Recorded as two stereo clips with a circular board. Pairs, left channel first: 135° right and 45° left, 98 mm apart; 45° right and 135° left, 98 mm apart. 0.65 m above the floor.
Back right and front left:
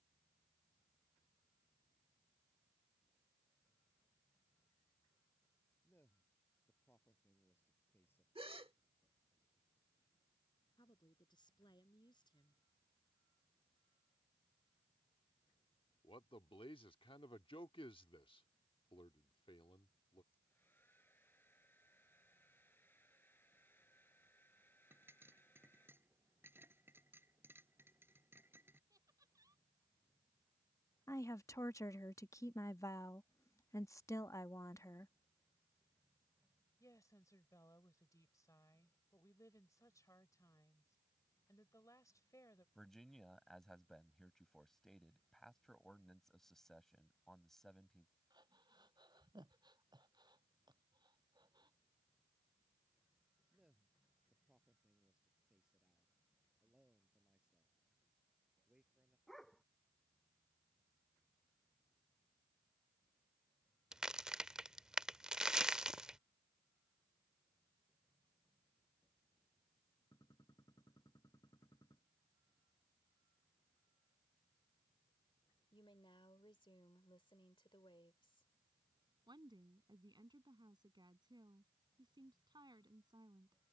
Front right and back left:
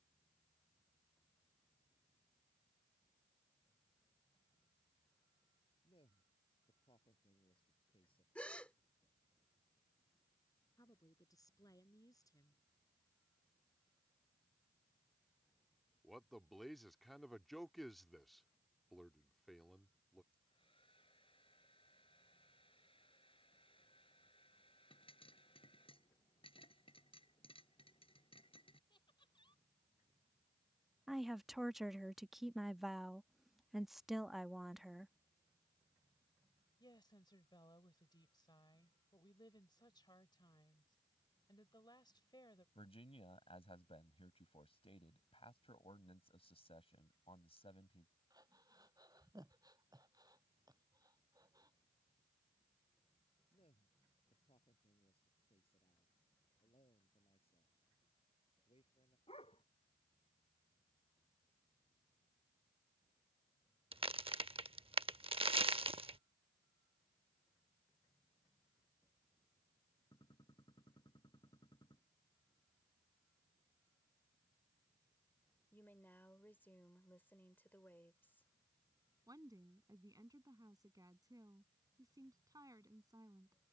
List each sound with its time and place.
5.8 s a man speaking: 70° right
8.3 s a gasp: 35° left
10.8 s a woman speaking: 95° right
16.0 s a man speaking: 135° right
20.3 s a hair dryer: 65° right
24.9 s a pop: 20° right
28.9 s laughter: 10° right
31.1 s a woman speaking: 140° right
36.8 s a woman speaking: 80° right
42.8 s a man speaking: 50° right
48.3 s breathing: 85° left
53.5 s a man speaking: 35° right
59.3 s a dog barking: 50° right
63.9 s a crack: 125° left
70.1 s a gunshot: 85° right
75.7 s a woman speaking: 115° right
79.3 s a woman speaking: 85° left